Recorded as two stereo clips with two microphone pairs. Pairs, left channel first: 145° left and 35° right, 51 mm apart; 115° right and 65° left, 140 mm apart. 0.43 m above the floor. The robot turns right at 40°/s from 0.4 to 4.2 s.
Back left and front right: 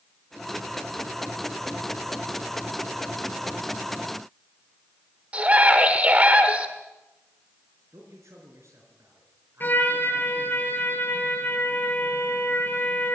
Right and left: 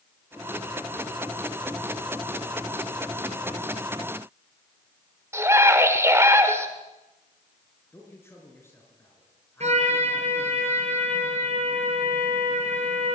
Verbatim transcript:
Don't you trouble yourself about it.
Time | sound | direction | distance
5.3 | a scream | 5° left | 1.7 m
7.9 | a man speaking | 45° right | 5 m
9.6 | a trumpet | 100° left | 3.5 m